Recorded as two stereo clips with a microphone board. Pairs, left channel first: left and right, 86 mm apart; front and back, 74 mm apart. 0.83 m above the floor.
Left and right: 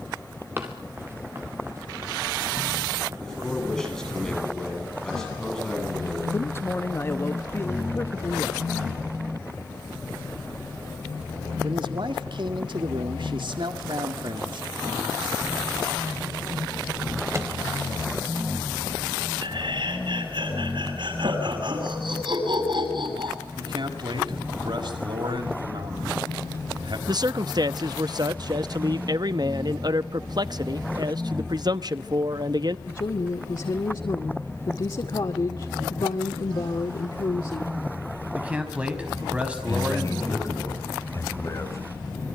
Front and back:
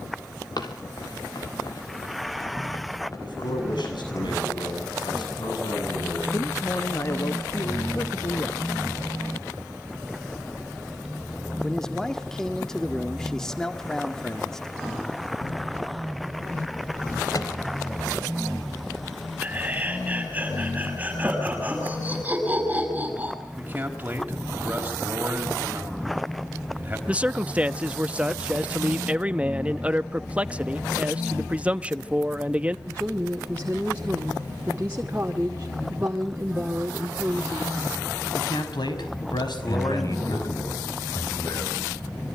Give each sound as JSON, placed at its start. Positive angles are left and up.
{"t": 0.6, "sound": "running footsteps", "azimuth_deg": -30, "distance_m": 4.0}
{"t": 3.2, "sound": "a man speaking", "azimuth_deg": 5, "distance_m": 8.0}
{"t": 6.3, "sound": "a man speaking", "azimuth_deg": 35, "distance_m": 1.3}
{"t": 11.6, "sound": "a man speaking", "azimuth_deg": -85, "distance_m": 2.0}
{"t": 17.3, "sound": "a microwave", "azimuth_deg": -35, "distance_m": 3.5}
{"t": 19.4, "sound": "laughter", "azimuth_deg": -110, "distance_m": 6.5}
{"t": 23.6, "sound": "a man speaking", "azimuth_deg": -115, "distance_m": 5.5}
{"t": 27.1, "sound": "a man speaking", "azimuth_deg": -110, "distance_m": 1.0}
{"t": 32.9, "sound": "a woman speaking", "azimuth_deg": 115, "distance_m": 2.0}
{"t": 38.4, "sound": "a man speaking", "azimuth_deg": -15, "distance_m": 5.0}
{"t": 39.7, "sound": "a man speaking", "azimuth_deg": 40, "distance_m": 6.0}